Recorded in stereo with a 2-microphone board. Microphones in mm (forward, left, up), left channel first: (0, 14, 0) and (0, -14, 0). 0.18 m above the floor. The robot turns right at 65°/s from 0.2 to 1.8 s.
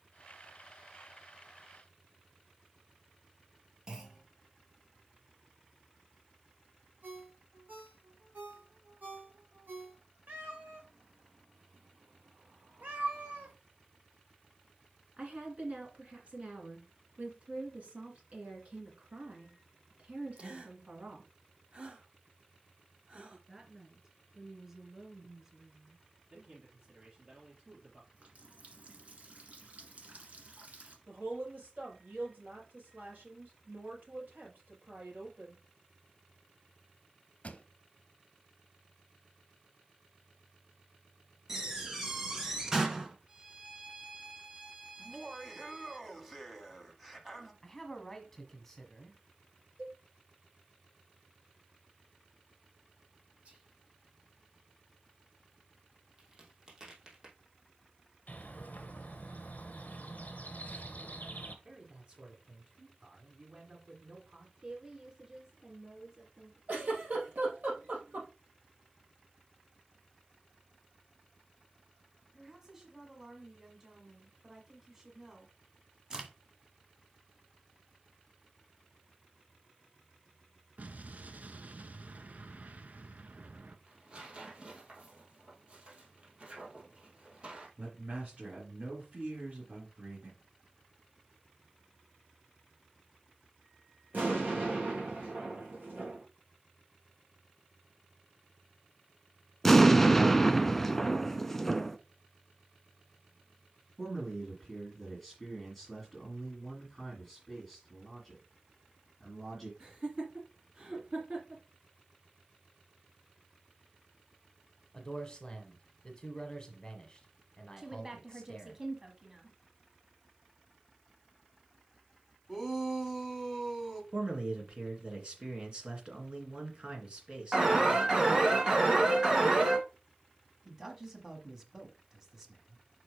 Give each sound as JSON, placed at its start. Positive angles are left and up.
{"t": 3.9, "sound": "a clunk", "side_deg": -20, "distance_m": 1.4}
{"t": 7.0, "sound": "a ringtone", "side_deg": -80, "distance_m": 4.0}
{"t": 10.3, "sound": "a cat meowing", "side_deg": -90, "distance_m": 1.8}
{"t": 15.2, "sound": "a woman speaking", "side_deg": -50, "distance_m": 2.5}
{"t": 20.4, "sound": "a gasp", "side_deg": -45, "distance_m": 1.3}
{"t": 23.5, "sound": "a woman speaking", "side_deg": -15, "distance_m": 2.5}
{"t": 26.3, "sound": "a man speaking", "side_deg": -40, "distance_m": 3.5}
{"t": 28.1, "sound": "a running tap", "side_deg": -55, "distance_m": 1.5}
{"t": 31.1, "sound": "a woman speaking", "side_deg": -70, "distance_m": 5.0}
{"t": 37.4, "sound": "a pop", "side_deg": 50, "distance_m": 0.6}
{"t": 41.5, "sound": "a door slam", "side_deg": -15, "distance_m": 1.3}
{"t": 43.3, "sound": "a violin", "side_deg": -25, "distance_m": 1.9}
{"t": 45.0, "sound": "laughter", "side_deg": -10, "distance_m": 1.2}
{"t": 47.6, "sound": "a man speaking", "side_deg": 10, "distance_m": 1.6}
{"t": 49.8, "sound": "a cowbell", "side_deg": -75, "distance_m": 4.0}
{"t": 53.5, "sound": "whispering", "side_deg": -45, "distance_m": 2.5}
{"t": 56.2, "sound": "a crack", "side_deg": -25, "distance_m": 2.5}
{"t": 58.3, "sound": "a bird", "side_deg": 65, "distance_m": 0.9}
{"t": 61.6, "sound": "a man speaking", "side_deg": -45, "distance_m": 2.5}
{"t": 64.6, "sound": "a woman speaking", "side_deg": -20, "distance_m": 2.5}
{"t": 66.7, "sound": "a giggle", "side_deg": -80, "distance_m": 3.0}
{"t": 72.3, "sound": "a woman speaking", "side_deg": -15, "distance_m": 1.6}
{"t": 76.1, "sound": "a crack", "side_deg": -25, "distance_m": 1.5}
{"t": 80.8, "sound": "an explosion", "side_deg": -65, "distance_m": 0.6}
{"t": 83.9, "sound": "tearing paper", "side_deg": -40, "distance_m": 2.5}
{"t": 87.8, "sound": "a man speaking", "side_deg": -60, "distance_m": 3.0}
{"t": 94.1, "sound": "an explosion", "side_deg": -85, "distance_m": 3.0}
{"t": 99.6, "sound": "an explosion", "side_deg": 10, "distance_m": 0.5}
{"t": 104.0, "sound": "a man speaking", "side_deg": -5, "distance_m": 2.5}
{"t": 109.8, "sound": "laughter", "side_deg": -50, "distance_m": 1.9}
{"t": 114.9, "sound": "a man speaking", "side_deg": 25, "distance_m": 1.2}
{"t": 117.8, "sound": "a woman speaking", "side_deg": -20, "distance_m": 1.1}
{"t": 122.5, "sound": "a shout", "side_deg": -5, "distance_m": 1.6}
{"t": 124.1, "sound": "a man speaking", "side_deg": -40, "distance_m": 1.9}
{"t": 127.5, "sound": "an alarm", "side_deg": -25, "distance_m": 1.9}
{"t": 130.7, "sound": "a man speaking", "side_deg": -15, "distance_m": 1.1}